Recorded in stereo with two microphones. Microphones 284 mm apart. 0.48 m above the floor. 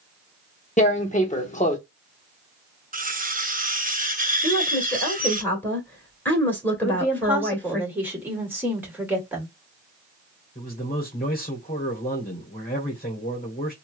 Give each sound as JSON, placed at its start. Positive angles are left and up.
{"t": 0.8, "sound": "tearing paper", "side_deg": 30, "distance_m": 0.9}
{"t": 2.9, "sound": "cutlery clinking", "side_deg": -30, "distance_m": 0.6}
{"t": 4.4, "sound": "a woman speaking", "side_deg": 10, "distance_m": 1.9}
{"t": 6.8, "sound": "a woman speaking", "side_deg": -10, "distance_m": 1.7}
{"t": 10.6, "sound": "a man speaking", "side_deg": 35, "distance_m": 1.3}